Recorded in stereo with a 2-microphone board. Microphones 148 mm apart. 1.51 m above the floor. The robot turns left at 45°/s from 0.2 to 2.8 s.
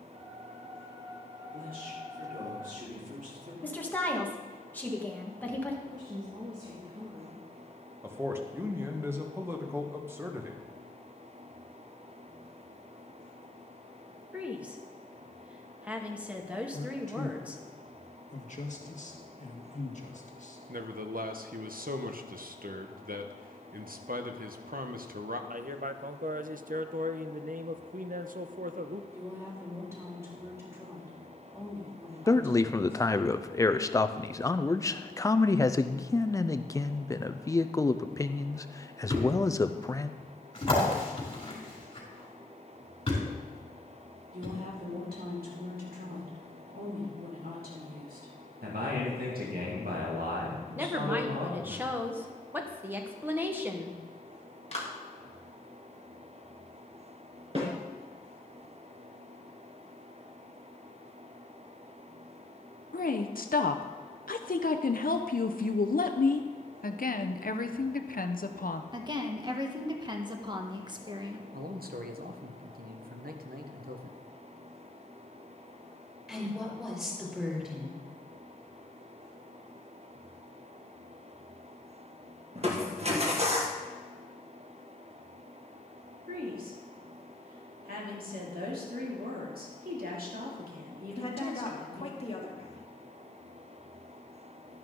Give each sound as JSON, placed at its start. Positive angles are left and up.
{"t": 1.5, "sound": "a man speaking", "azimuth_deg": -65, "distance_m": 4.0}
{"t": 3.6, "sound": "a woman speaking", "side_deg": 10, "distance_m": 1.9}
{"t": 5.9, "sound": "a woman speaking", "side_deg": -30, "distance_m": 2.0}
{"t": 8.0, "sound": "a man speaking", "side_deg": -15, "distance_m": 1.4}
{"t": 14.3, "sound": "a woman speaking", "side_deg": -10, "distance_m": 1.5}
{"t": 16.7, "sound": "a man speaking", "side_deg": 55, "distance_m": 1.7}
{"t": 20.7, "sound": "a man speaking", "side_deg": -75, "distance_m": 1.0}
{"t": 25.5, "sound": "a man speaking", "side_deg": -65, "distance_m": 0.7}
{"t": 29.1, "sound": "a woman speaking", "side_deg": -15, "distance_m": 4.0}
{"t": 32.3, "sound": "a man speaking", "side_deg": 20, "distance_m": 0.6}
{"t": 39.1, "sound": "a thud", "side_deg": 35, "distance_m": 4.5}
{"t": 44.3, "sound": "a woman speaking", "side_deg": -80, "distance_m": 5.0}
{"t": 48.6, "sound": "a man speaking", "side_deg": -80, "distance_m": 2.5}
{"t": 50.8, "sound": "a woman speaking", "side_deg": -15, "distance_m": 1.4}
{"t": 54.7, "sound": "a clap", "side_deg": 45, "distance_m": 2.0}
{"t": 57.5, "sound": "a snare drum", "side_deg": -40, "distance_m": 3.5}
{"t": 62.9, "sound": "a woman speaking", "side_deg": 70, "distance_m": 0.7}
{"t": 66.8, "sound": "a woman speaking", "side_deg": 70, "distance_m": 0.8}
{"t": 68.9, "sound": "a woman speaking", "side_deg": -30, "distance_m": 1.3}
{"t": 71.5, "sound": "a man speaking", "side_deg": -85, "distance_m": 1.2}
{"t": 76.3, "sound": "a woman speaking", "side_deg": -5, "distance_m": 5.5}
{"t": 82.5, "sound": "crushing", "side_deg": -45, "distance_m": 1.7}
{"t": 86.3, "sound": "a woman speaking", "side_deg": -75, "distance_m": 3.0}
{"t": 91.1, "sound": "a woman speaking", "side_deg": 40, "distance_m": 2.5}